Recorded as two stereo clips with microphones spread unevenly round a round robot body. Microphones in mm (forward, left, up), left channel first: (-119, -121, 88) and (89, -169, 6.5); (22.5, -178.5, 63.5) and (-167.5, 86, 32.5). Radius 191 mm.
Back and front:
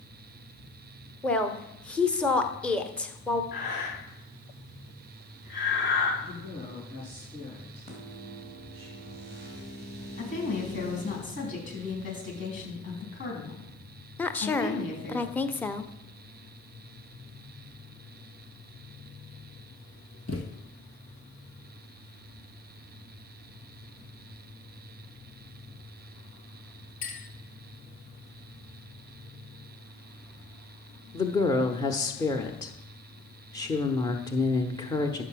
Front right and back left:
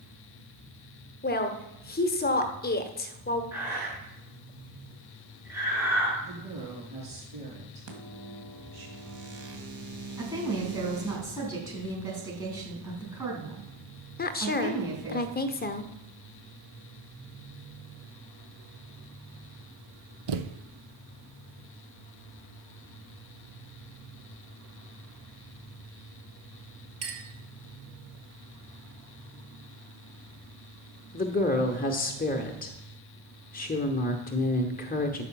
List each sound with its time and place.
1.2 s a woman speaking: 55° right, 1.2 m
3.5 s breathing: 150° right, 6.5 m
6.2 s a woman speaking: 95° left, 5 m
7.9 s a microwave: 90° left, 2.5 m
10.2 s a woman speaking: 155° right, 4 m
14.2 s a woman speaking: 60° right, 0.8 m
20.3 s a thud: 115° left, 1.3 m
27.0 s a clink: 170° left, 4 m
31.1 s a woman speaking: 95° right, 1.1 m